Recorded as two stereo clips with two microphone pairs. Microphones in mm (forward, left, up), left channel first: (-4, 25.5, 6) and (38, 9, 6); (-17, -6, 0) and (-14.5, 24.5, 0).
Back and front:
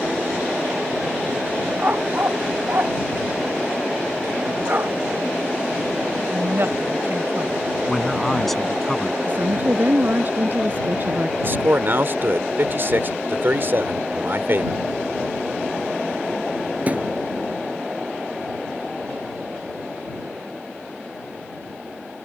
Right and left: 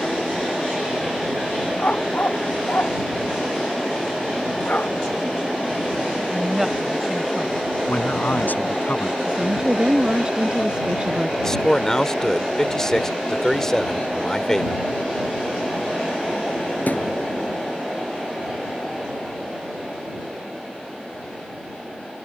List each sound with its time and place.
1.8 s a dog barking: 65° right
6.3 s a woman speaking: 5° left
7.9 s a man speaking: 115° right
9.3 s a woman speaking: 25° left
11.4 s a man speaking: 25° right
16.9 s a thud: 75° right